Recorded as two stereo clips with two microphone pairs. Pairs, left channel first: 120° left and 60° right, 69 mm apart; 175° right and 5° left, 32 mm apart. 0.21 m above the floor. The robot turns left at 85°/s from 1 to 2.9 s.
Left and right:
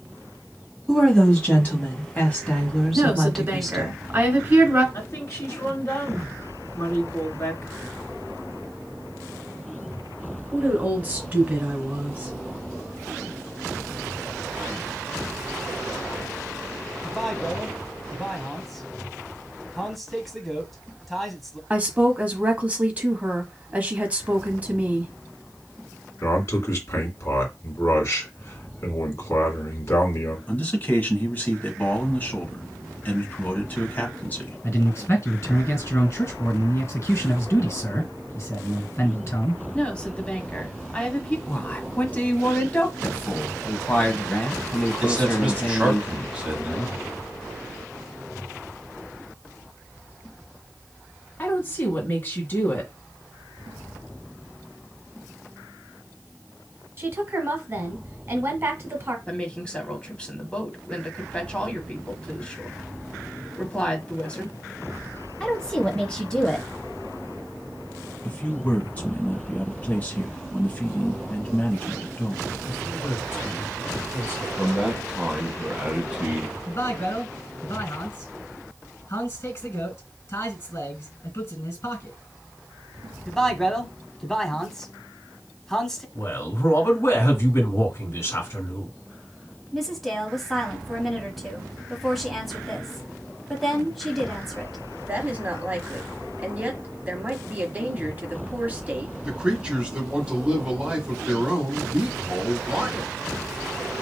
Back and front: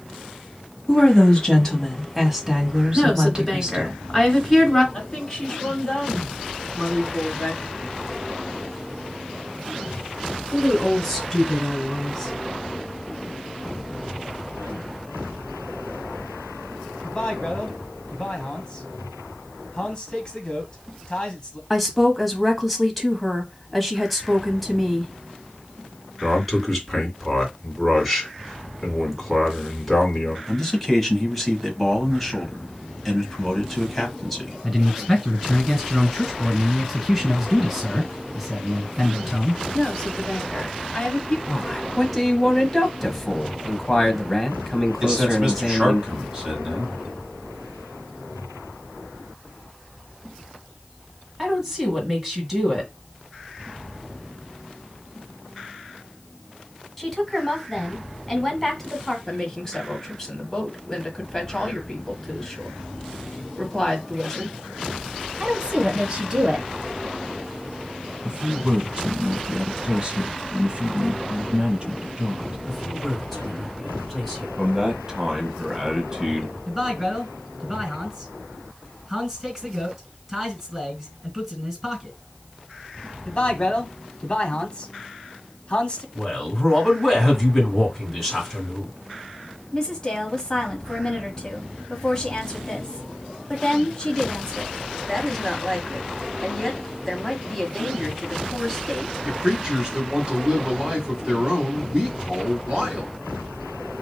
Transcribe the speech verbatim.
Who are those gentlemen? Asked Danglars. No, said the banker. I have appeared run. I think she's run down. Money pulled back. What an old stupid I was. Goodbye, Bella. Goodbye, Hans. Hans takes the goat, ties its... I spoke as recklessly to her as she had spoken to me. John took his paint pot and brush and went clattering down the... On this occasion, he received a ball in the shoulder and was promoted to a captaincy. I didn't expect you to turn against your own churchwarden in the execution of his duty, sir, he said in an offended tone. No, said the banker. I have a people. Why, what do you want a doctor for? Inquired the rat, coming closer and Mister Sharpton said then. I don't see what makes you do it. She took her muff then, and went back to the park. By making several trips in the boat, Linda could fetch all your people to the shore, replied the wizard. I don't see what makes you do it. A few words will make you out closer, and a few will manage it. A few words closer. From that time, her attitude... Goodbye, Gretel. Goodbye, Hans. Hans takes the goat, ties its legs, and puts it in his pocket. Goodbye, Gretel. Goodbye, Hans. Hans... Well, Robert, where have you been walking this afternoon? Missus Dale was silent for a minute or two before she answered this. But then she did answer it. That is not likely, and yet there might be a danger to the poor state. The creatures that want to live a life of their own we call wild.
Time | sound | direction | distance
0.9 | a woman speaking | 160° right | 1.4 m
2.9 | a woman speaking | 105° right | 1.5 m
4.9 | a woman speaking | 105° left | 1.9 m
10.5 | a woman speaking | 95° right | 1.7 m
17.0 | a man speaking | 150° right | 1.6 m
21.7 | a woman speaking | 80° right | 1.0 m
26.2 | a man speaking | 95° left | 1.8 m
30.5 | a man speaking | 110° left | 1.3 m
34.6 | a man speaking | 90° left | 2.5 m
39.7 | a woman speaking | 170° left | 1.4 m
41.5 | a man speaking | 105° left | 1.1 m
45.0 | a man speaking | 10° right | 1.8 m
51.4 | a woman speaking | 80° left | 2 m
57.0 | a woman speaking | 95° right | 1.7 m
59.3 | a woman speaking | 150° left | 1.4 m
65.4 | a woman speaking | 55° left | 1.2 m
68.2 | a man speaking | 60° left | 1.6 m
72.7 | a man speaking | 95° left | 2 m
74.6 | a man speaking | 10° right | 1.0 m
76.7 | a man speaking | 85° left | 2.5 m
83.3 | a man speaking | 160° right | 1.1 m
86.2 | a man speaking | 105° left | 2.5 m
89.7 | a woman speaking | 155° right | 1.1 m
95.0 | a woman speaking | 95° right | 1.3 m
99.2 | a man speaking | 10° right | 1.7 m